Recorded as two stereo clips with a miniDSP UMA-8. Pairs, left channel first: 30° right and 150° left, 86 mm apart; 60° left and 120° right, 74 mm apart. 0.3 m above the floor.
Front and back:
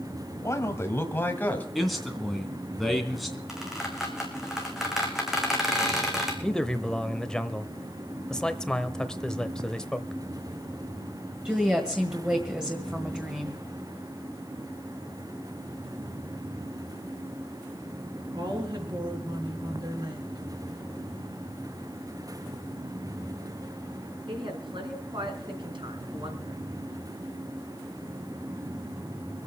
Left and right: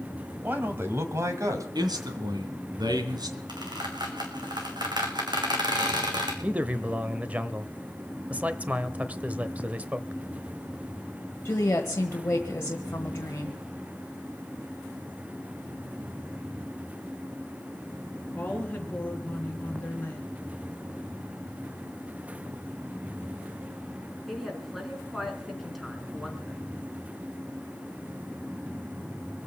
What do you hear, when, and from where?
0.4 s a man speaking: 65° right, 2 m; by 1.6 s 100° right, 2.5 m
1.8 s a man speaking: 120° right, 2.5 m
3.5 s a squeak: 125° right, 3 m
6.4 s a man speaking: 100° right, 0.9 m
11.4 s a woman speaking: 80° left, 1.6 m
18.3 s a woman speaking: 125° left, 3.5 m
24.3 s a woman speaking: 150° left, 3.5 m